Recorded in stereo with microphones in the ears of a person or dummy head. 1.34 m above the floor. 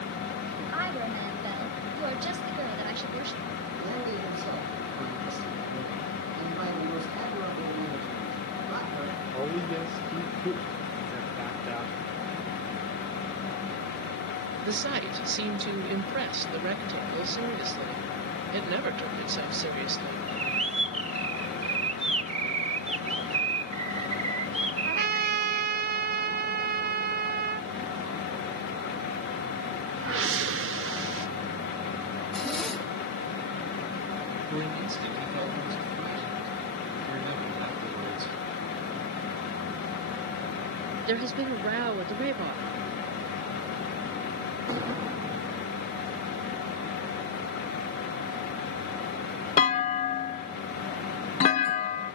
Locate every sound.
0.6 s a woman speaking: 15° right (ahead or behind), 2.5 m; by 3.5 s 65° right (ahead or behind), 1.8 m
3.8 s a man speaking: 85° right, 10 m
9.3 s a man speaking: centre (ahead or behind), 1.2 m
14.6 s a woman speaking: 65° right (ahead or behind), 1.5 m
20.3 s a bird: 30° right (ahead or behind), 1.5 m
24.9 s a trumpet: 45° right (ahead or behind), 0.6 m
30.0 s a whoosh: 60° right (ahead or behind), 0.9 m
32.2 s a zipper: 10° left (ahead or behind), 2.5 m
34.5 s a man speaking: 65° right (ahead or behind), 5 m
41.1 s a woman speaking: 50° right (ahead or behind), 0.9 m
44.7 s an explosion: 20° right (ahead or behind), 1.3 m
49.6 s a clunk: 35° left (ahead or behind), 0.8 m